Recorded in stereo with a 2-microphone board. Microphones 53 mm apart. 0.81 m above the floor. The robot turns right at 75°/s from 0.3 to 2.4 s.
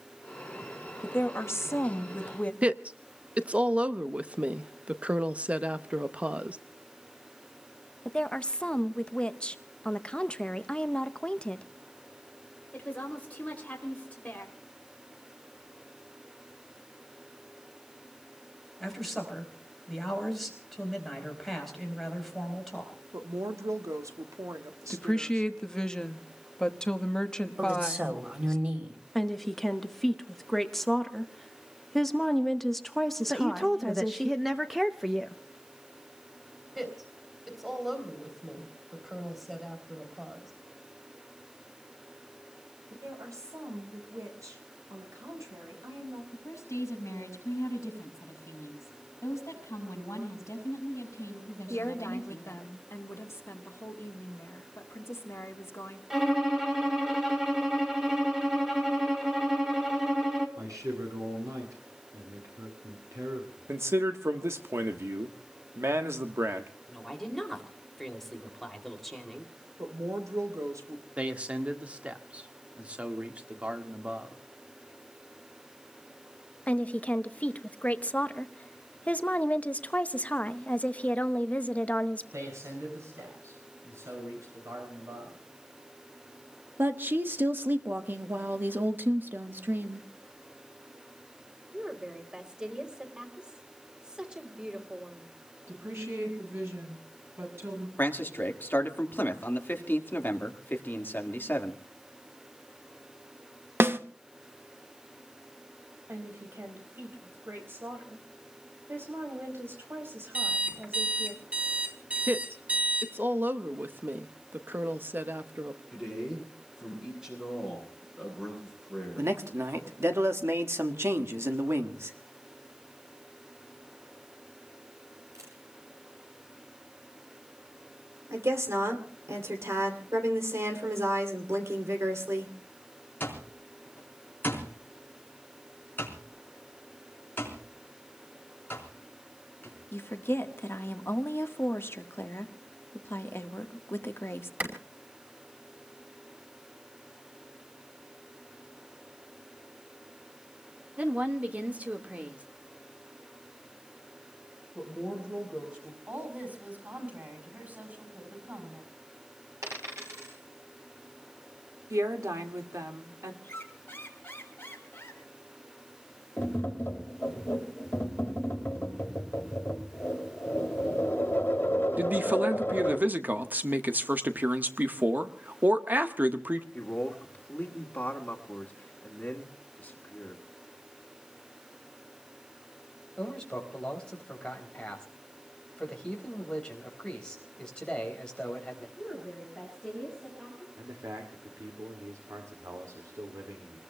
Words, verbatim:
But there are some with which... It, it's all over with me, the colonel said after a pause. But there are some with which, on the contrary, I am not acquainted. It was almost too much happiness to bear. After supper, the hours till midnight are passed in rather formal talk. But more Drilgos were pouring up the stairs. Depreciate the vision, but till the merchant buy. Hold it so on your knee. And if he can defeat with great slaughter, his monument is twice as high. But you told her that she had never cared for you. It, it's all over with me, the colonel said after a pause. But there are some with which, on the contrary, I am not. The first days of marriage bring out a different set of feelings. Those that come when one has definitely obtained possession. Pierre dined with them and would have spent the whole evening there, but Princess Mary was going. I shivered all night, and it hurt me terribly. Considered from this point of view, man is the brat. No, I did not, fearlessly replied little Channing. But more Drilgos will... They ascended the steps, and so reached the garden above. And if he can defeat with great slaughter, his monument is twice as high as if he had only visited on his... They ascended the steps, and so reached the garden above. But she's still sleepwalking while these old tombstones dream. You are very fastidious, said Athos. Such a beautiful woman. Depreciate the vision, but till... Francis Drake started from Plymouth on the fifteenth of November, fifteen seventy-seven. And if he can defeat with great slaughter, his monument is twice as high as if he had... It, it's all over with me, the colonel said after a... Today, from each and all, a brief prayer. The next night, Daedalus made some changes in the wings. I guess not, answered Tad, rubbing the sand from his eyes and blinking vigorously. You forget that I am only a forester, Clara, replied Edward with a grave smile. Then one begins to appraise. But more Drilgos will... All this was contrary to her social code of conduct. Pierre dined with them and... Did the philanthropy of the Visigoths make its first appearance before or after the pre... He rolled completely bottom upwards and then disappeared. Homer's book belongs to the forgotten past, for the heathen religion of Greece is today as though it had been. You are very fastidious, and the fact that the people in these parts of Hellas are still living in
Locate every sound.
1.0 s a woman speaking: 45° left, 1.0 m; by 2.5 s 145° left, 1.0 m
2.6 s a woman speaking: 25° right (ahead or behind), 0.7 m
8.1 s a woman speaking: 20° left (ahead or behind), 0.6 m
12.7 s a woman speaking: 30° left (ahead or behind), 3 m
18.8 s a man speaking: 5° left (ahead or behind), 4 m
23.1 s a woman speaking: 75° right (ahead or behind), 1.3 m
24.9 s a woman speaking: 15° left (ahead or behind), 1.1 m
27.6 s a woman speaking: 25° right (ahead or behind), 3 m
29.1 s a woman speaking: 5° left (ahead or behind), 1.0 m
33.3 s a woman speaking: 5° right (ahead or behind), 0.6 m
36.8 s a woman speaking: 10° right (ahead or behind), 3 m
42.9 s a woman speaking: 80° right, 6 m
46.3 s a woman speaking: 65° left (ahead or behind), 6 m
51.7 s a woman speaking: 55° left (ahead or behind), 1.5 m
56.1 s a violin: 5° right (ahead or behind), 2 m
60.6 s a man speaking: 75° right (ahead or behind), 8.5 m
63.7 s a man speaking: 55° right (ahead or behind), 1.1 m
66.9 s a woman speaking: 5° left (ahead or behind), 2.5 m
69.8 s a woman speaking: 75° right (ahead or behind), 3.5 m
71.2 s a man speaking: 25° right (ahead or behind), 1.6 m
76.7 s a woman speaking: 25° left (ahead or behind), 0.7 m
82.3 s a man speaking: 60° right (ahead or behind), 5.5 m
86.8 s a woman speaking: 40° right (ahead or behind), 1.1 m
91.7 s a woman speaking: 15° right (ahead or behind), 3 m
95.7 s a woman speaking: 55° right (ahead or behind), 7.5 m
98.0 s a man speaking: 40° left (ahead or behind), 1.6 m
103.8 s a snare drum: 45° right (ahead or behind), 0.8 m
106.1 s a woman speaking: 45° right (ahead or behind), 4.5 m
110.3 s an alarm clock: 30° right (ahead or behind), 3.5 m
112.3 s a woman speaking: 40° right (ahead or behind), 0.8 m
115.9 s a man speaking: 15° right (ahead or behind), 10 m
119.2 s a man speaking: 55° right (ahead or behind), 1.4 m
125.3 s a camera shutter: 90° right, 8.5 m
128.3 s a woman speaking: 60° right (ahead or behind), 2.5 m
133.2 s an alarm clock: 40° left (ahead or behind), 4 m
139.9 s a woman speaking: 45° left (ahead or behind), 1.1 m
144.6 s a clap: 35° right (ahead or behind), 5.5 m
151.0 s a woman speaking: 30° right (ahead or behind), 1.3 m
154.8 s a woman speaking: 20° right (ahead or behind), 4.5 m
156.1 s a woman speaking: 35° right (ahead or behind), 7.5 m
159.6 s a dropped coin: 70° right (ahead or behind), 7 m
161.9 s a woman speaking: 75° right (ahead or behind), 1.9 m
163.4 s a squeak: 35° left (ahead or behind), 4.5 m
166.4 s tapping: 45° left (ahead or behind), 1.9 m
172.0 s a man speaking: 35° right (ahead or behind), 1.0 m
176.7 s a man speaking: 30° left (ahead or behind), 1.7 m
183.2 s a man speaking: 15° left (ahead or behind), 4.5 m
189.0 s a woman speaking: 10° right (ahead or behind), 6.5 m
190.8 s a man speaking: 75° right (ahead or behind), 2 m